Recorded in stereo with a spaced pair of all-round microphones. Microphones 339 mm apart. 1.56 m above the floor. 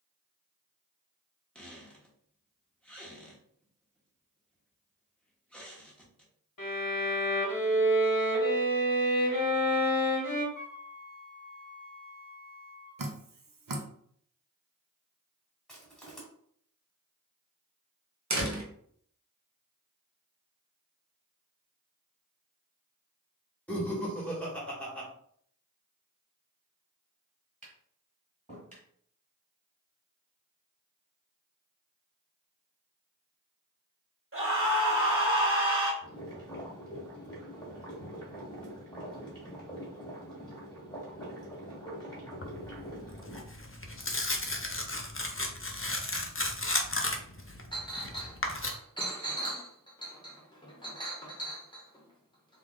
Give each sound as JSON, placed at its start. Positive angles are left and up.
{"t": 1.6, "sound": "a squeak", "side_deg": 5, "distance_m": 1.1}
{"t": 6.6, "sound": "a violin", "side_deg": 80, "distance_m": 0.8}
{"t": 10.6, "sound": "a flute", "side_deg": 30, "distance_m": 1.0}
{"t": 13.0, "sound": "dripping", "side_deg": -70, "distance_m": 0.6}
{"t": 15.7, "sound": "crushing", "side_deg": 0, "distance_m": 1.6}
{"t": 18.3, "sound": "a door slam", "side_deg": -55, "distance_m": 0.7}
{"t": 23.7, "sound": "laughter", "side_deg": 5, "distance_m": 1.5}
{"t": 27.6, "sound": "tapping", "side_deg": -25, "distance_m": 1.9}
{"t": 34.3, "sound": "a scream", "side_deg": -40, "distance_m": 1.8}
{"t": 36.0, "sound": "boiling", "side_deg": 10, "distance_m": 1.7}
{"t": 42.4, "sound": "tearing paper", "side_deg": 40, "distance_m": 0.5}
{"t": 47.7, "sound": "a clink", "side_deg": 15, "distance_m": 1.0}